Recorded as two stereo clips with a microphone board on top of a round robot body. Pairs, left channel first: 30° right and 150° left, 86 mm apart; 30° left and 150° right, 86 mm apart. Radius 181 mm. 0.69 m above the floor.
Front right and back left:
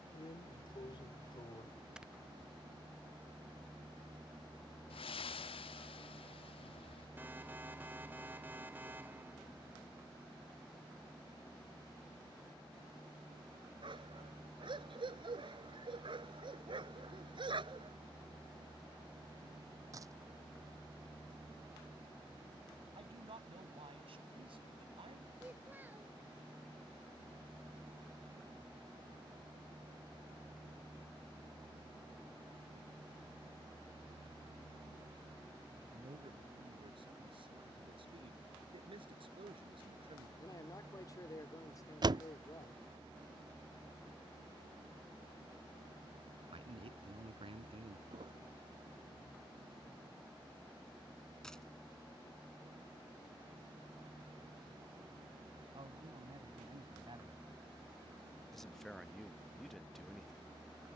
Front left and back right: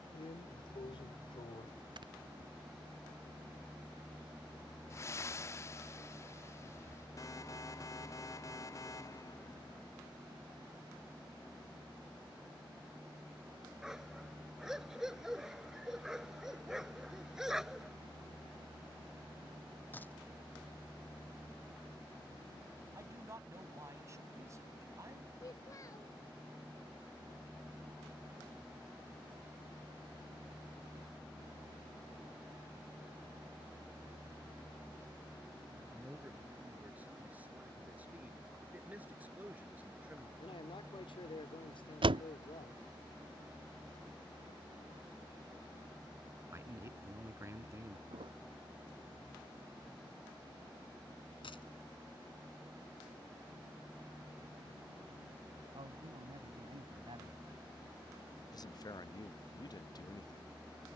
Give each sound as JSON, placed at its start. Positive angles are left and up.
{"t": 0.1, "sound": "a drawer", "azimuth_deg": 5}
{"t": 2.0, "sound": "snoring", "azimuth_deg": -130}
{"t": 4.9, "sound": "breathing", "azimuth_deg": -30}
{"t": 7.2, "sound": "an alarm", "azimuth_deg": 80}
{"t": 13.8, "sound": "a dog barking", "azimuth_deg": 125}
{"t": 19.9, "sound": "a dropped coin", "azimuth_deg": 100}
{"t": 22.9, "sound": "a man speaking", "azimuth_deg": 155}
{"t": 25.4, "sound": "a child speaking", "azimuth_deg": 80}
{"t": 35.9, "sound": "a man speaking", "azimuth_deg": 135}
{"t": 40.4, "sound": "a man speaking", "azimuth_deg": 15}
{"t": 42.0, "sound": "a door slam", "azimuth_deg": -175}
{"t": 46.5, "sound": "a man speaking", "azimuth_deg": 150}
{"t": 48.1, "sound": "a thud", "azimuth_deg": 180}
{"t": 51.4, "sound": "a dropped coin", "azimuth_deg": 55}
{"t": 55.7, "sound": "a man speaking", "azimuth_deg": 180}
{"t": 58.5, "sound": "a man speaking", "azimuth_deg": 55}